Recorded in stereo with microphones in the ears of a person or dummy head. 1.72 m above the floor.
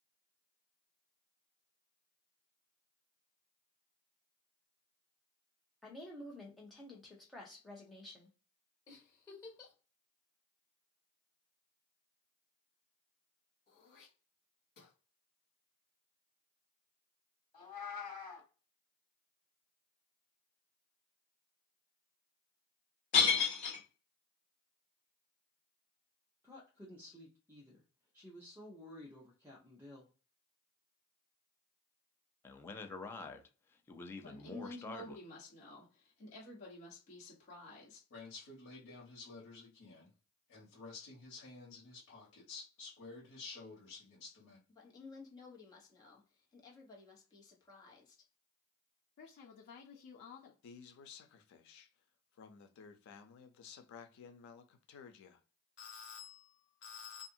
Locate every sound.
5.8 s a woman speaking: centre (ahead or behind), 0.6 m
8.9 s a giggle: 15° left (ahead or behind), 2 m
13.7 s throat clearing: 55° left (ahead or behind), 2.0 m
17.5 s a cat meowing: 25° left (ahead or behind), 2 m
23.1 s breaking glass: 45° left (ahead or behind), 1.3 m
26.4 s a woman speaking: 15° right (ahead or behind), 0.6 m
32.4 s a man speaking: 15° left (ahead or behind), 0.5 m
34.2 s a woman speaking: 40° left (ahead or behind), 1.4 m
38.1 s a man speaking: 75° left (ahead or behind), 1.3 m
44.7 s a woman speaking: 20° left (ahead or behind), 1.2 m
49.2 s a woman speaking: 60° left (ahead or behind), 0.6 m
50.6 s a man speaking: 70° left (ahead or behind), 0.6 m
55.8 s a doorbell: 60° left (ahead or behind), 0.6 m